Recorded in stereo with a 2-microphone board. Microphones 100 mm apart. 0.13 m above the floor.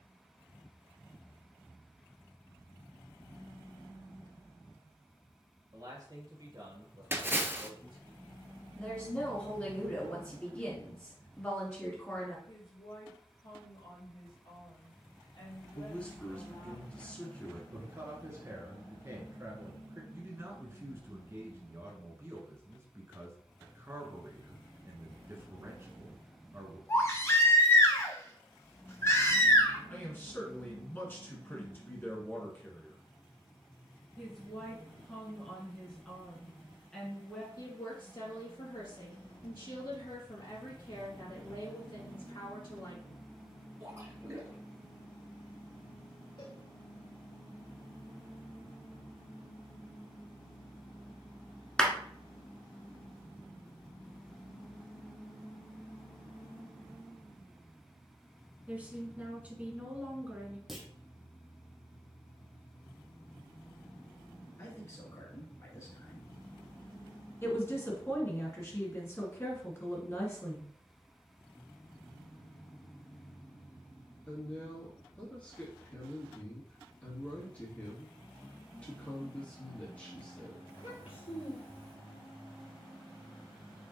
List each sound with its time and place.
5.7 s a man speaking: 40° right (ahead or behind), 2.5 m; by 8.1 s 55° right (ahead or behind), 2 m
7.1 s a splash: 25° right (ahead or behind), 0.5 m
8.8 s a woman speaking: 15° left (ahead or behind), 1.2 m
12.5 s a woman speaking: 55° left (ahead or behind), 2.5 m
15.8 s a man speaking: 15° left (ahead or behind), 1.3 m
17.7 s a man speaking: 30° right (ahead or behind), 1.7 m
20.1 s a man speaking: 30° right (ahead or behind), 1.1 m
26.9 s a baby crying: 30° left (ahead or behind), 0.8 m
29.9 s a man speaking: 20° left (ahead or behind), 1.4 m
34.2 s a woman speaking: 10° left (ahead or behind), 1.4 m
37.6 s a woman speaking: 55° left (ahead or behind), 2.5 m
43.8 s a splash: 30° right (ahead or behind), 2 m
46.4 s a cowbell: 60° left (ahead or behind), 3 m
51.8 s a clap: 10° left (ahead or behind), 1.0 m
58.7 s a woman speaking: 15° right (ahead or behind), 1.3 m
60.7 s a clunk: 5° right (ahead or behind), 0.9 m
64.6 s a man speaking: 35° left (ahead or behind), 1.9 m
67.4 s a woman speaking: 25° left (ahead or behind), 1.3 m
74.3 s a woman speaking: 15° left (ahead or behind), 2.5 m
80.7 s a child speaking: 65° left (ahead or behind), 2.5 m